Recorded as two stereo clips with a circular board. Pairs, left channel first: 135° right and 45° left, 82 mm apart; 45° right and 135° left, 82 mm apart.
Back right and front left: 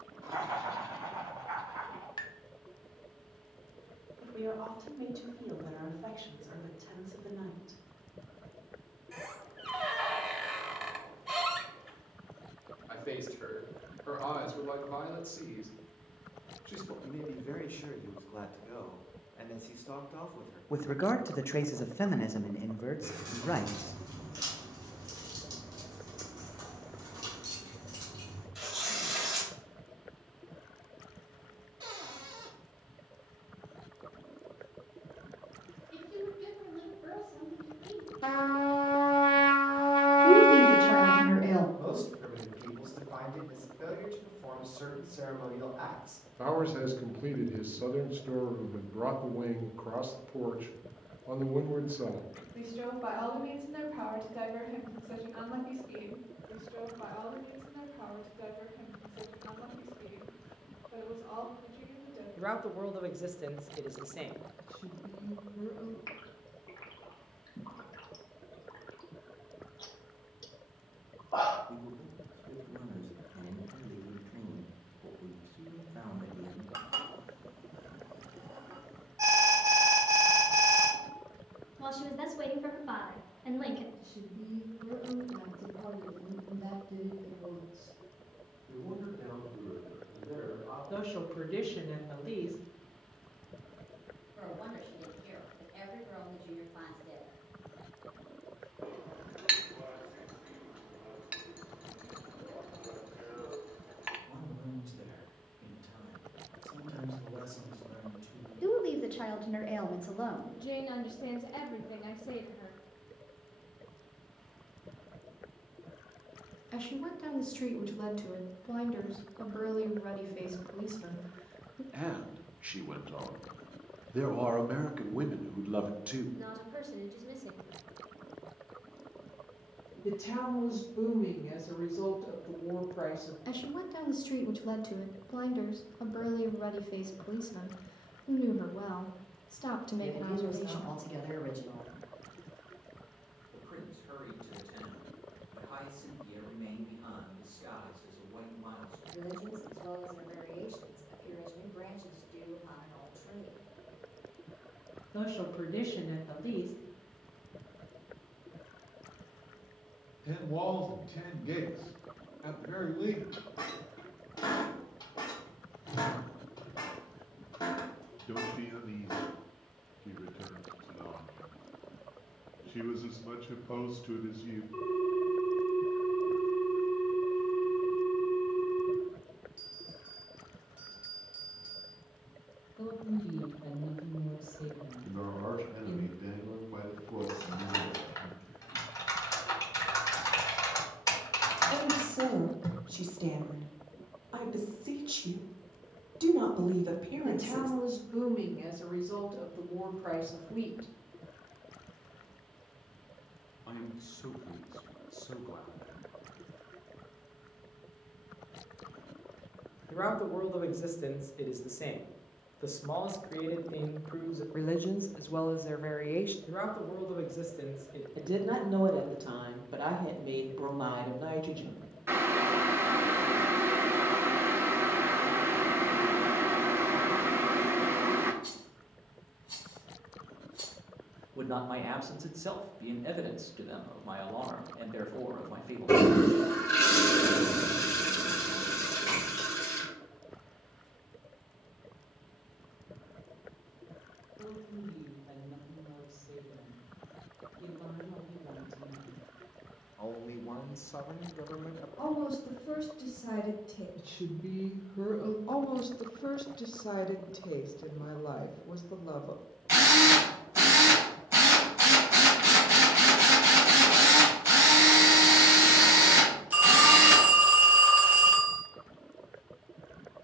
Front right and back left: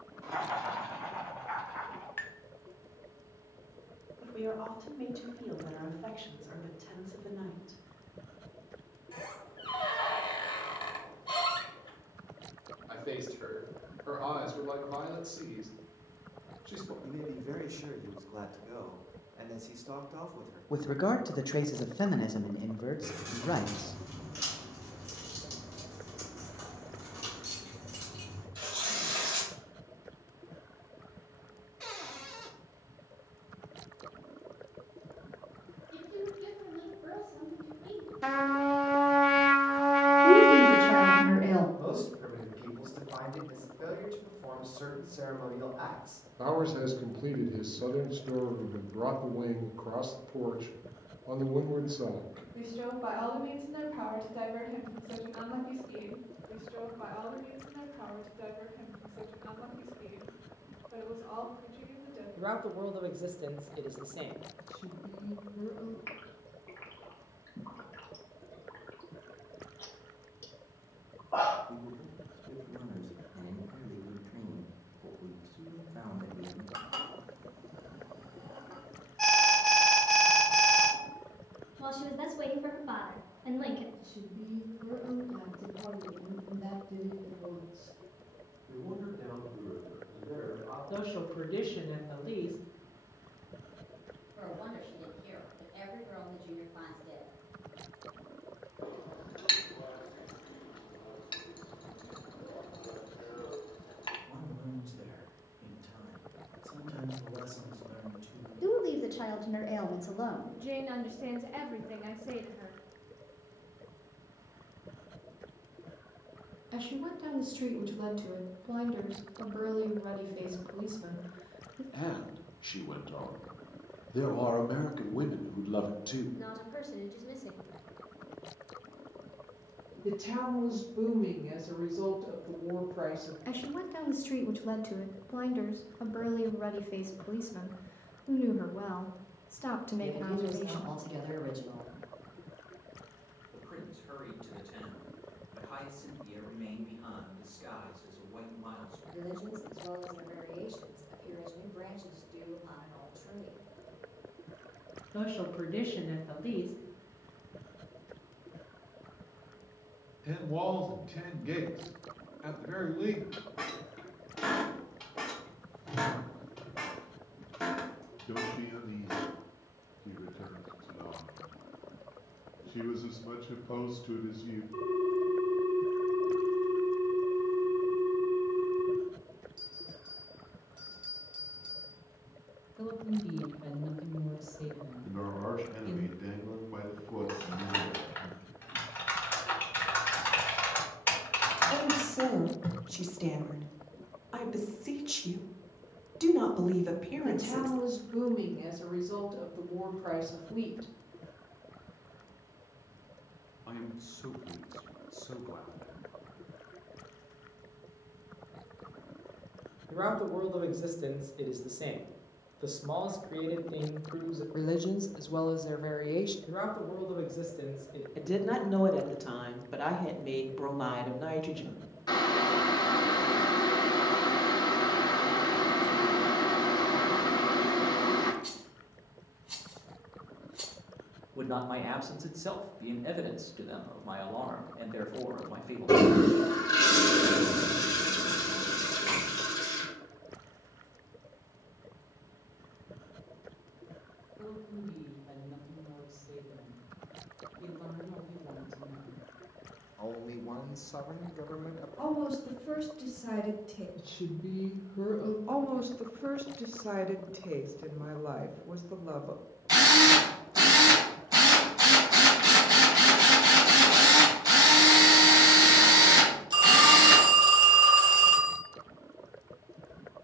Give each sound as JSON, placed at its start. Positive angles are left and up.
{"t": 0.2, "sound": "laughter", "azimuth_deg": 85, "distance_m": 3.0}
{"t": 2.2, "sound": "tapping", "azimuth_deg": -110, "distance_m": 0.6}
{"t": 4.2, "sound": "a woman speaking", "azimuth_deg": 85, "distance_m": 3.5}
{"t": 9.1, "sound": "a squeak", "azimuth_deg": -45, "distance_m": 1.2}
{"t": 12.9, "sound": "a man speaking", "azimuth_deg": 160, "distance_m": 1.7}
{"t": 17.0, "sound": "a man speaking", "azimuth_deg": 165, "distance_m": 1.0}
{"t": 20.7, "sound": "a man speaking", "azimuth_deg": -80, "distance_m": 0.5}
{"t": 23.0, "sound": "keys jangling", "azimuth_deg": 80, "distance_m": 3.0}
{"t": 28.6, "sound": "tearing paper", "azimuth_deg": 130, "distance_m": 2.5}
{"t": 31.8, "sound": "a cupboard door", "azimuth_deg": 35, "distance_m": 1.1}
{"t": 35.9, "sound": "a woman speaking", "azimuth_deg": 125, "distance_m": 2.5}
{"t": 38.2, "sound": "a trumpet", "azimuth_deg": -140, "distance_m": 0.7}
{"t": 40.2, "sound": "a woman speaking", "azimuth_deg": -120, "distance_m": 1.3}
{"t": 41.8, "sound": "a man speaking", "azimuth_deg": 115, "distance_m": 3.5}
{"t": 46.4, "sound": "a man speaking", "azimuth_deg": 110, "distance_m": 0.9}
{"t": 52.5, "sound": "a woman speaking", "azimuth_deg": 120, "distance_m": 3.0}
{"t": 56.5, "sound": "a woman speaking", "azimuth_deg": 80, "distance_m": 3.5}
{"t": 62.4, "sound": "a man speaking", "azimuth_deg": 125, "distance_m": 0.7}
{"t": 64.6, "sound": "a woman speaking", "azimuth_deg": -75, "distance_m": 0.7}
{"t": 66.1, "sound": "a gasp", "azimuth_deg": -105, "distance_m": 1.2}
{"t": 71.7, "sound": "a man speaking", "azimuth_deg": 100, "distance_m": 1.1}
{"t": 76.7, "sound": "dishes clattering", "azimuth_deg": 95, "distance_m": 1.0}
{"t": 79.2, "sound": "an alarm", "azimuth_deg": 40, "distance_m": 0.9}
{"t": 81.8, "sound": "a woman speaking", "azimuth_deg": 135, "distance_m": 2.5}
{"t": 84.0, "sound": "a woman speaking", "azimuth_deg": 95, "distance_m": 1.4}
{"t": 88.7, "sound": "a man speaking", "azimuth_deg": 105, "distance_m": 3.5}
{"t": 90.9, "sound": "a woman speaking", "azimuth_deg": -45, "distance_m": 1.2}
{"t": 94.3, "sound": "a woman speaking", "azimuth_deg": 120, "distance_m": 2.0}
{"t": 98.8, "sound": "a clink", "azimuth_deg": -30, "distance_m": 0.8}
{"t": 104.3, "sound": "a man speaking", "azimuth_deg": 90, "distance_m": 3.0}
{"t": 108.6, "sound": "a woman speaking", "azimuth_deg": -65, "distance_m": 0.9}
{"t": 110.6, "sound": "a woman speaking", "azimuth_deg": -165, "distance_m": 0.6}
{"t": 116.7, "sound": "a woman speaking", "azimuth_deg": 145, "distance_m": 1.2}
{"t": 121.9, "sound": "a man speaking", "azimuth_deg": -30, "distance_m": 0.8}
{"t": 126.4, "sound": "a woman speaking", "azimuth_deg": 0, "distance_m": 1.0}
{"t": 130.0, "sound": "a woman speaking", "azimuth_deg": 175, "distance_m": 0.9}
{"t": 133.4, "sound": "a woman speaking", "azimuth_deg": -110, "distance_m": 0.9}
{"t": 140.0, "sound": "a man speaking", "azimuth_deg": 150, "distance_m": 1.3}
{"t": 143.5, "sound": "a man speaking", "azimuth_deg": 70, "distance_m": 2.0}
{"t": 149.1, "sound": "a woman speaking", "azimuth_deg": 165, "distance_m": 2.0}
{"t": 155.1, "sound": "a woman speaking", "azimuth_deg": -105, "distance_m": 1.0}
{"t": 160.2, "sound": "a man speaking", "azimuth_deg": -150, "distance_m": 1.6}
{"t": 163.3, "sound": "a squeak", "azimuth_deg": -125, "distance_m": 1.0}
{"t": 168.3, "sound": "a man speaking", "azimuth_deg": -60, "distance_m": 0.5}
{"t": 174.7, "sound": "a ringtone", "azimuth_deg": 135, "distance_m": 2.0}
{"t": 179.6, "sound": "a bell", "azimuth_deg": 120, "distance_m": 2.0}
{"t": 182.8, "sound": "a woman speaking", "azimuth_deg": -135, "distance_m": 1.7}
{"t": 185.0, "sound": "a man speaking", "azimuth_deg": 50, "distance_m": 1.8}
{"t": 187.3, "sound": "typing on a keyboard", "azimuth_deg": -105, "distance_m": 1.1}
{"t": 191.7, "sound": "a woman speaking", "azimuth_deg": 50, "distance_m": 1.3}
{"t": 197.2, "sound": "a woman speaking", "azimuth_deg": 110, "distance_m": 1.8}
{"t": 203.7, "sound": "a man speaking", "azimuth_deg": -95, "distance_m": 0.5}
{"t": 209.9, "sound": "a man speaking", "azimuth_deg": 165, "distance_m": 0.9}
{"t": 214.5, "sound": "a woman speaking", "azimuth_deg": -70, "distance_m": 0.5}
{"t": 216.5, "sound": "a man speaking", "azimuth_deg": -80, "distance_m": 1.2}
{"t": 218.2, "sound": "a woman speaking", "azimuth_deg": 45, "distance_m": 1.1}
{"t": 222.1, "sound": "boiling", "azimuth_deg": -15, "distance_m": 0.6}
{"t": 228.4, "sound": "a rattle", "azimuth_deg": -150, "distance_m": 2.5}
{"t": 231.3, "sound": "a man speaking", "azimuth_deg": 90, "distance_m": 1.0}
{"t": 235.9, "sound": "a toilet flushing", "azimuth_deg": -80, "distance_m": 1.5}
{"t": 239.1, "sound": "a splash", "azimuth_deg": 85, "distance_m": 3.0}
{"t": 244.4, "sound": "a woman speaking", "azimuth_deg": 85, "distance_m": 3.5}
{"t": 250.0, "sound": "a man speaking", "azimuth_deg": -85, "distance_m": 0.6}
{"t": 252.0, "sound": "a woman speaking", "azimuth_deg": -140, "distance_m": 1.1}
{"t": 254.0, "sound": "a woman speaking", "azimuth_deg": -50, "distance_m": 1.1}
{"t": 255.5, "sound": "a woman speaking", "azimuth_deg": -160, "distance_m": 0.7}
{"t": 259.7, "sound": "a drill", "azimuth_deg": 100, "distance_m": 2.5}
{"t": 266.5, "sound": "a phone ringing", "azimuth_deg": 115, "distance_m": 1.4}